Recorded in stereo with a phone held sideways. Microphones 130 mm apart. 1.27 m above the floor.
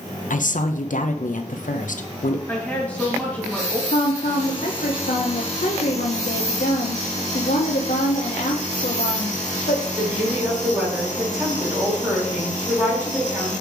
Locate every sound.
0.3 s a woman speaking: 75° left (ahead or behind), 0.6 m
2.5 s a woman speaking: 10° left (ahead or behind), 1.9 m
3.9 s a woman speaking: 85° left, 0.7 m
10.0 s a woman speaking: 15° right (ahead or behind), 2.5 m